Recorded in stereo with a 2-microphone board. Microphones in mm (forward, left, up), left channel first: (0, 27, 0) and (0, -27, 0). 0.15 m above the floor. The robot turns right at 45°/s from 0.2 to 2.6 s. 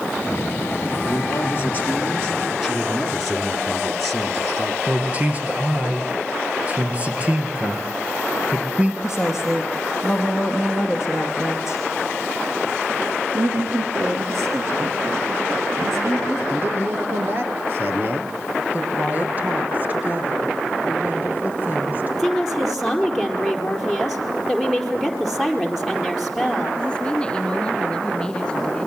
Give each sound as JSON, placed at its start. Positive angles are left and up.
{"t": 1.1, "sound": "a man speaking", "azimuth_deg": 105, "distance_m": 3.0}
{"t": 4.9, "sound": "a man speaking", "side_deg": -25, "distance_m": 3.0}
{"t": 9.0, "sound": "a woman speaking", "side_deg": -10, "distance_m": 3.0}
{"t": 13.3, "sound": "a woman speaking", "side_deg": -60, "distance_m": 3.5}
{"t": 16.5, "sound": "a man speaking", "side_deg": -50, "distance_m": 3.0}
{"t": 18.7, "sound": "a woman speaking", "side_deg": -30, "distance_m": 5.5}
{"t": 22.2, "sound": "a woman speaking", "side_deg": -5, "distance_m": 4.5}
{"t": 26.8, "sound": "a woman speaking", "side_deg": 20, "distance_m": 4.0}